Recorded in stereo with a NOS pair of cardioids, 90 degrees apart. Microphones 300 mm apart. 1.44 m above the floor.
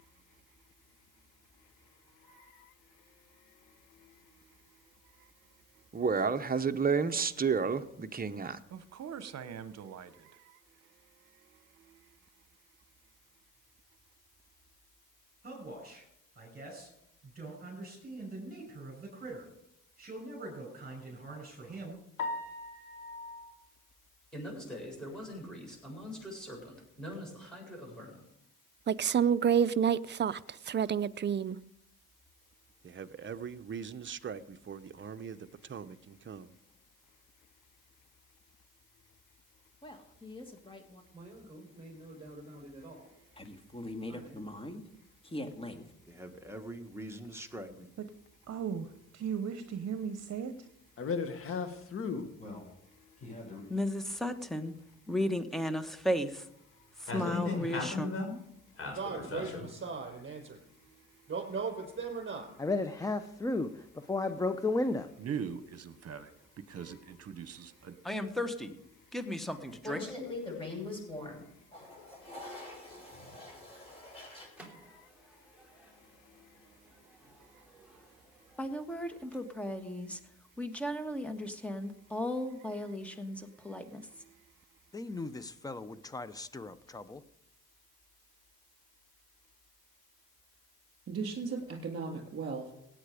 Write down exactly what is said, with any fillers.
Well, has it lain still? The king asked. Of course I am delighted. Hugwash, I guess, don't understand the nature of the critter. She'll never go kind in harness for him. In those days, there was in Greece a monstrous serpent known as the Hydra of Lerna. Like some grave night thought threading a dream. They have every reason to strike before the army of the Potomac can come. Well, he is a bright one. My uncle made no doubt about it at all. Have you fully made up your mind? He at length. They have every reason to strike me. But, oh, do you wish to hear me say it? I read it half through. Well, he had to... Missus Sutton, reading Anna's face, smiled reassuringly. Donna brushed him aside and answered, "Don't know if it's them or not." I read it half through before I broke the window. New is emphatic because it introduces a... I am thirsty. Give me something to drink. Fortunately, the rain was warm. By the word improprieties, we generally understand all violations of politeness. They knew this fellow would try to stir up trouble. Conditions of economic wealth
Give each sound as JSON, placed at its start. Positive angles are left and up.
{"t": 5.9, "sound": "a man speaking", "azimuth_deg": -30, "distance_m": 0.9}
{"t": 8.7, "sound": "a man speaking", "azimuth_deg": -60, "distance_m": 1.0}
{"t": 15.4, "sound": "a man speaking", "azimuth_deg": -30, "distance_m": 6.0}
{"t": 22.2, "sound": "a piano", "azimuth_deg": 65, "distance_m": 2.5}
{"t": 24.3, "sound": "a man speaking", "azimuth_deg": 0, "distance_m": 7.5}
{"t": 28.9, "sound": "a woman speaking", "azimuth_deg": -40, "distance_m": 0.5}
{"t": 32.8, "sound": "a man speaking", "azimuth_deg": -40, "distance_m": 0.8}
{"t": 39.8, "sound": "a woman speaking", "azimuth_deg": 15, "distance_m": 2.0}
{"t": 41.1, "sound": "a man speaking", "azimuth_deg": -15, "distance_m": 4.0}
{"t": 43.4, "sound": "a woman speaking", "azimuth_deg": 20, "distance_m": 2.0}
{"t": 46.1, "sound": "a man speaking", "azimuth_deg": -10, "distance_m": 1.6}
{"t": 48.0, "sound": "a woman speaking", "azimuth_deg": -60, "distance_m": 0.9}
{"t": 51.0, "sound": "a man speaking", "azimuth_deg": 50, "distance_m": 1.8}
{"t": 52.4, "sound": "a man speaking", "azimuth_deg": 25, "distance_m": 7.5}
{"t": 53.7, "sound": "a woman speaking", "azimuth_deg": 0, "distance_m": 1.2}
{"t": 57.1, "sound": "a man speaking", "azimuth_deg": 50, "distance_m": 5.5}
{"t": 58.9, "sound": "a man speaking", "azimuth_deg": -40, "distance_m": 4.5}
{"t": 62.6, "sound": "a man speaking", "azimuth_deg": 10, "distance_m": 0.8}
{"t": 65.2, "sound": "a man speaking", "azimuth_deg": -60, "distance_m": 1.2}
{"t": 68.0, "sound": "a man speaking", "azimuth_deg": 0, "distance_m": 1.4}
{"t": 69.8, "sound": "a woman speaking", "azimuth_deg": 15, "distance_m": 9.5}
{"t": 71.7, "sound": "a toilet flushing", "azimuth_deg": 20, "distance_m": 7.0}
{"t": 74.6, "sound": "a microwave", "azimuth_deg": -5, "distance_m": 3.5}
{"t": 78.6, "sound": "a woman speaking", "azimuth_deg": 5, "distance_m": 1.5}
{"t": 84.9, "sound": "a man speaking", "azimuth_deg": 15, "distance_m": 0.8}
{"t": 91.1, "sound": "a woman speaking", "azimuth_deg": -45, "distance_m": 3.0}